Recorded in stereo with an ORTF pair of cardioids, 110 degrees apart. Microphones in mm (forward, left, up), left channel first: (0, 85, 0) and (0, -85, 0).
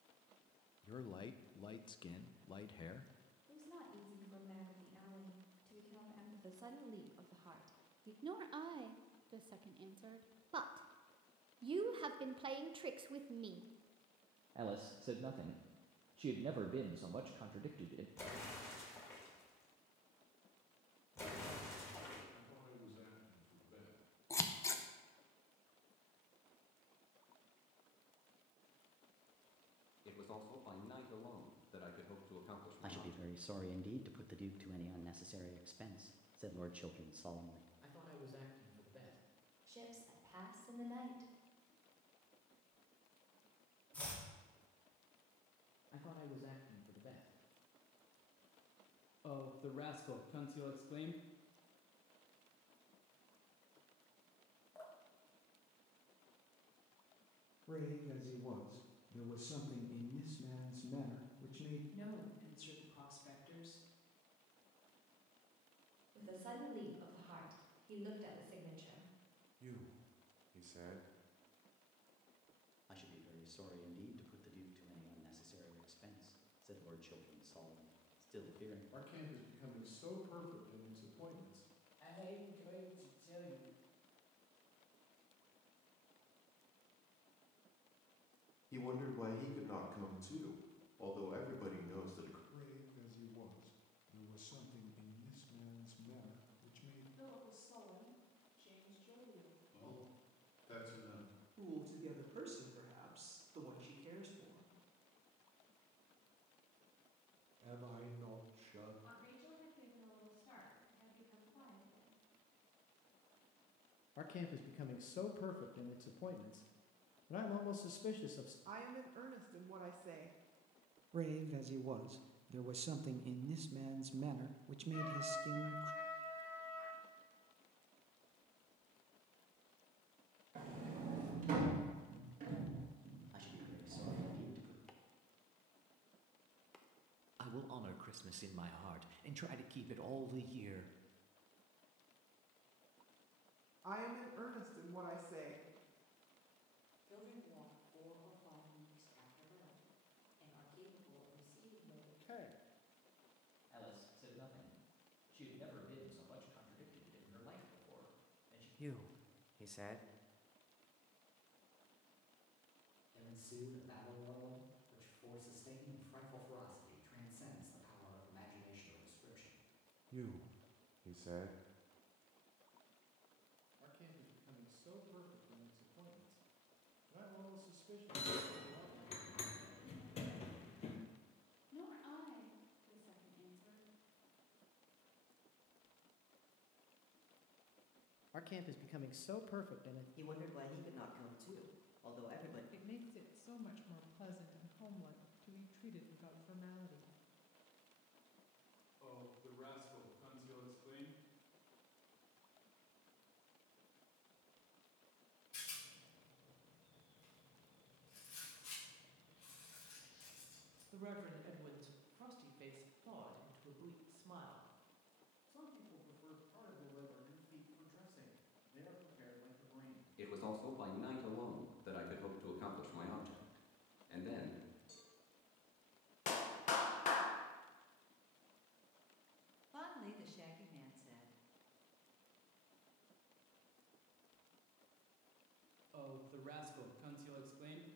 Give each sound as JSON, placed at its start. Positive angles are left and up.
{"t": 0.8, "sound": "a man speaking", "azimuth_deg": 30, "distance_m": 0.5}
{"t": 3.5, "sound": "a woman speaking", "azimuth_deg": 5, "distance_m": 2.5}
{"t": 6.3, "sound": "a woman speaking", "azimuth_deg": -20, "distance_m": 1.0}
{"t": 8.2, "sound": "a woman speaking", "azimuth_deg": -30, "distance_m": 0.6}
{"t": 10.5, "sound": "a woman speaking", "azimuth_deg": -30, "distance_m": 0.6}
{"t": 14.6, "sound": "a man speaking", "azimuth_deg": -35, "distance_m": 0.6}
{"t": 18.2, "sound": "an explosion", "azimuth_deg": 15, "distance_m": 2.5}
{"t": 22.3, "sound": "a man speaking", "azimuth_deg": 40, "distance_m": 3.5}
{"t": 24.3, "sound": "scissors", "azimuth_deg": 15, "distance_m": 0.6}
{"t": 30.1, "sound": "a man speaking", "azimuth_deg": 30, "distance_m": 1.3}
{"t": 32.8, "sound": "a man speaking", "azimuth_deg": -5, "distance_m": 0.6}
{"t": 37.8, "sound": "a man speaking", "azimuth_deg": 0, "distance_m": 2.5}
{"t": 39.7, "sound": "a woman speaking", "azimuth_deg": -15, "distance_m": 2.0}
{"t": 43.9, "sound": "chopping", "azimuth_deg": 10, "distance_m": 1.6}
{"t": 45.9, "sound": "a man speaking", "azimuth_deg": 50, "distance_m": 0.9}
{"t": 49.2, "sound": "a man speaking", "azimuth_deg": 35, "distance_m": 0.7}
{"t": 54.8, "sound": "dripping", "azimuth_deg": 15, "distance_m": 1.1}
{"t": 57.7, "sound": "a man speaking", "azimuth_deg": 20, "distance_m": 1.2}
{"t": 61.9, "sound": "a woman speaking", "azimuth_deg": 60, "distance_m": 2.5}
{"t": 66.2, "sound": "a woman speaking", "azimuth_deg": -60, "distance_m": 2.5}
{"t": 69.6, "sound": "a man speaking", "azimuth_deg": -45, "distance_m": 1.1}
{"t": 72.9, "sound": "a man speaking", "azimuth_deg": 5, "distance_m": 1.4}
{"t": 78.9, "sound": "a man speaking", "azimuth_deg": 35, "distance_m": 2.5}
{"t": 82.0, "sound": "a man speaking", "azimuth_deg": 15, "distance_m": 3.0}
{"t": 88.7, "sound": "a man speaking", "azimuth_deg": 15, "distance_m": 1.7}
{"t": 92.5, "sound": "a man speaking", "azimuth_deg": 55, "distance_m": 1.3}
{"t": 97.2, "sound": "a woman speaking", "azimuth_deg": 55, "distance_m": 3.0}
{"t": 99.7, "sound": "a man speaking", "azimuth_deg": 35, "distance_m": 3.5}
{"t": 101.6, "sound": "a woman speaking", "azimuth_deg": -40, "distance_m": 2.0}
{"t": 107.6, "sound": "a man speaking", "azimuth_deg": -40, "distance_m": 1.2}
{"t": 109.0, "sound": "a woman speaking", "azimuth_deg": 30, "distance_m": 3.5}
{"t": 114.2, "sound": "a man speaking", "azimuth_deg": 50, "distance_m": 0.7}
{"t": 118.7, "sound": "a woman speaking", "azimuth_deg": -50, "distance_m": 0.7}
{"t": 121.1, "sound": "a man speaking", "azimuth_deg": -40, "distance_m": 0.6}
{"t": 124.9, "sound": "a trumpet", "azimuth_deg": 50, "distance_m": 3.5}
{"t": 130.6, "sound": "a sliding door", "azimuth_deg": -50, "distance_m": 2.0}
{"t": 133.3, "sound": "a man speaking", "azimuth_deg": -55, "distance_m": 1.8}
{"t": 134.9, "sound": "chopping", "azimuth_deg": 5, "distance_m": 0.8}
{"t": 137.4, "sound": "a man speaking", "azimuth_deg": -45, "distance_m": 0.7}
{"t": 143.8, "sound": "a woman speaking", "azimuth_deg": -15, "distance_m": 1.1}
{"t": 147.1, "sound": "a woman speaking", "azimuth_deg": 30, "distance_m": 3.5}
{"t": 152.2, "sound": "a man speaking", "azimuth_deg": 35, "distance_m": 0.7}
{"t": 153.7, "sound": "a man speaking", "azimuth_deg": 15, "distance_m": 3.0}
{"t": 158.8, "sound": "a man speaking", "azimuth_deg": 5, "distance_m": 0.6}
{"t": 163.1, "sound": "a man speaking", "azimuth_deg": 30, "distance_m": 3.5}
{"t": 170.1, "sound": "a man speaking", "azimuth_deg": -35, "distance_m": 0.5}
{"t": 173.8, "sound": "a man speaking", "azimuth_deg": -45, "distance_m": 1.8}
{"t": 178.1, "sound": "a bell", "azimuth_deg": 40, "distance_m": 1.1}
{"t": 181.7, "sound": "a woman speaking", "azimuth_deg": 30, "distance_m": 3.0}
{"t": 188.3, "sound": "a man speaking", "azimuth_deg": 60, "distance_m": 0.6}
{"t": 190.2, "sound": "a man speaking", "azimuth_deg": 55, "distance_m": 1.5}
{"t": 192.7, "sound": "a woman speaking", "azimuth_deg": 40, "distance_m": 1.0}
{"t": 199.0, "sound": "a man speaking", "azimuth_deg": 30, "distance_m": 3.5}
{"t": 205.5, "sound": "a rattle", "azimuth_deg": 65, "distance_m": 3.5}
{"t": 210.9, "sound": "a woman speaking", "azimuth_deg": -70, "distance_m": 1.3}
{"t": 215.5, "sound": "a man speaking", "azimuth_deg": 35, "distance_m": 3.0}
{"t": 220.2, "sound": "a man speaking", "azimuth_deg": 65, "distance_m": 1.6}
{"t": 224.9, "sound": "a cowbell", "azimuth_deg": 55, "distance_m": 3.5}
{"t": 226.3, "sound": "a clap", "azimuth_deg": 45, "distance_m": 1.0}
{"t": 229.7, "sound": "a woman speaking", "azimuth_deg": -5, "distance_m": 1.3}
{"t": 235.9, "sound": "a man speaking", "azimuth_deg": -55, "distance_m": 1.2}